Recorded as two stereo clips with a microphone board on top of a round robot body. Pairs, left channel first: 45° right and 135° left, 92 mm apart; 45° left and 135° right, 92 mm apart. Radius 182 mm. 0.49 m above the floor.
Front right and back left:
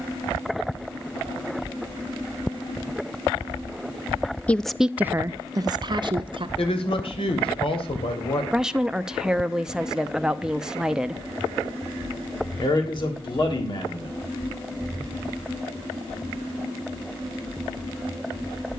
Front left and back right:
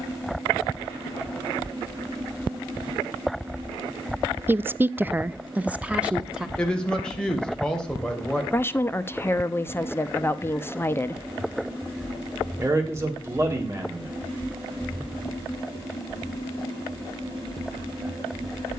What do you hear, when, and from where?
4.5 s a woman speaking: 105° right, 0.7 m; by 6.5 s 145° left, 1.2 m
6.6 s a woman speaking: 35° right, 3 m
8.5 s a woman speaking: 60° left, 1.0 m
12.6 s a man speaking: 75° right, 3.5 m